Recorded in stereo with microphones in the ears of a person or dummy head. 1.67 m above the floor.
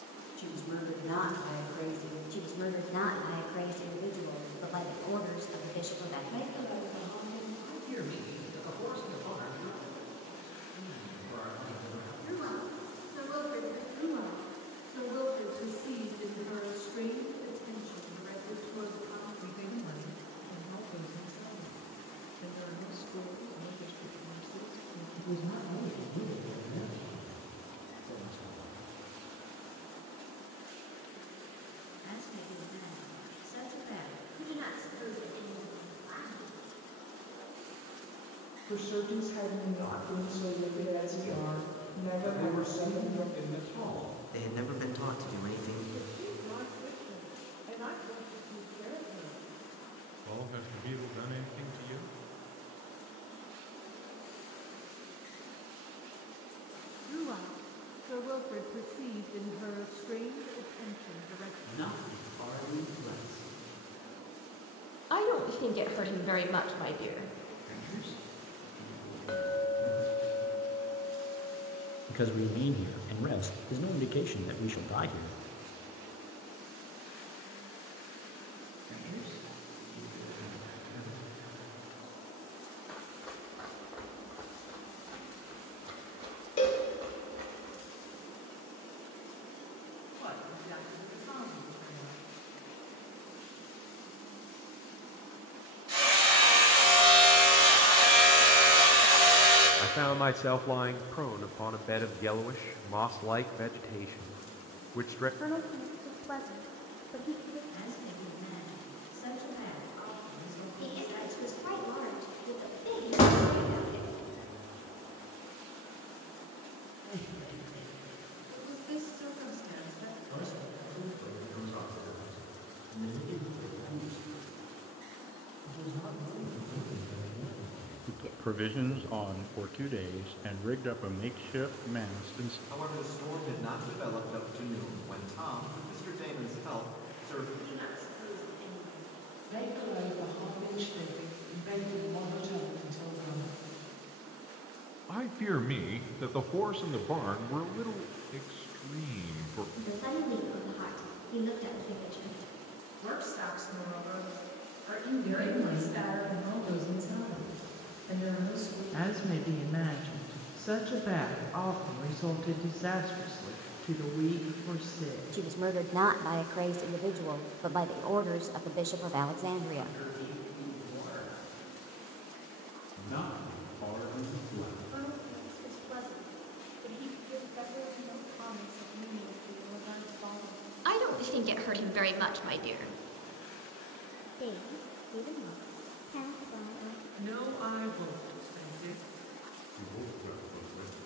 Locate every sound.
0.4 s a woman speaking: 65° left (ahead or behind), 2 m; by 2.2 s 45° left (ahead or behind), 2.5 m
2.3 s a woman speaking: 55° left (ahead or behind), 1.8 m
6.3 s a woman speaking: 85° left, 2.5 m
7.6 s a man speaking: 55° right (ahead or behind), 5 m
12.2 s a woman speaking: 80° left, 4 m
13.9 s a woman speaking: 80° left, 4 m
19.4 s a woman speaking: 50° left (ahead or behind), 0.9 m
25.2 s a man speaking: 70° left (ahead or behind), 1.3 m
32.0 s a woman speaking: 50° left (ahead or behind), 1.4 m
34.4 s a woman speaking: 20° right (ahead or behind), 4.5 m
38.7 s a woman speaking: 30° left (ahead or behind), 2.5 m
42.2 s a man speaking: 60° left (ahead or behind), 2.5 m
44.3 s a man speaking: 75° left (ahead or behind), 1.2 m
45.9 s a woman speaking: 10° right (ahead or behind), 1.3 m
50.2 s a man speaking: 50° right (ahead or behind), 0.6 m
57.1 s a woman speaking: 10° left (ahead or behind), 0.8 m
61.6 s a man speaking: 75° left (ahead or behind), 1.4 m
65.1 s a woman speaking: 30° left (ahead or behind), 1.0 m
67.7 s a man speaking: 60° left (ahead or behind), 1.9 m
69.3 s a clink: 20° left (ahead or behind), 1.1 m
72.1 s a man speaking: 45° left (ahead or behind), 0.7 m
78.9 s a man speaking: 45° right (ahead or behind), 2 m
82.9 s running footsteps: 5° left (ahead or behind), 3 m; by 87.6 s 45° right (ahead or behind), 3 m
86.6 s a cowbell: 30° left (ahead or behind), 1.0 m
90.1 s a woman speaking: 85° right, 5 m
95.9 s hammering: 20° right (ahead or behind), 3.5 m
99.8 s a man speaking: 15° left (ahead or behind), 0.5 m
105.4 s a woman speaking: 10° left (ahead or behind), 1.0 m
107.7 s a woman speaking: 55° left (ahead or behind), 3.5 m
110.8 s a woman speaking: 80° left, 2.5 m
113.1 s a door slam: 30° left (ahead or behind), 1.8 m
117.0 s laughter: 10° left (ahead or behind), 1.9 m
118.5 s a woman speaking: 70° right (ahead or behind), 1.6 m
120.3 s a man speaking: 80° right, 5 m
125.6 s a man speaking: 5° right (ahead or behind), 4.5 m
128.1 s a man speaking: 10° right (ahead or behind), 0.5 m
132.7 s a man speaking: centre (ahead or behind), 3 m
137.5 s a woman speaking: 40° right (ahead or behind), 5 m
139.5 s a woman speaking: 80° right, 5 m
145.1 s a man speaking: 5° right (ahead or behind), 0.6 m
149.8 s a woman speaking: 65° left (ahead or behind), 2 m
153.0 s a woman speaking: 60° right (ahead or behind), 3 m
155.2 s a woman speaking: 60° right (ahead or behind), 4.5 m
158.9 s a woman speaking: 5° left (ahead or behind), 1.2 m
165.3 s a woman speaking: 20° right (ahead or behind), 0.6 m
169.8 s a man speaking: 55° left (ahead or behind), 3 m
173.0 s a man speaking: 40° left (ahead or behind), 1.5 m
174.9 s a woman speaking: 30° right (ahead or behind), 1.7 m
180.8 s a woman speaking: 65° right (ahead or behind), 0.5 m
184.4 s a woman speaking: 30° left (ahead or behind), 0.6 m
187.2 s a woman speaking: 70° right (ahead or behind), 1.5 m
189.7 s a man speaking: 30° left (ahead or behind), 1.0 m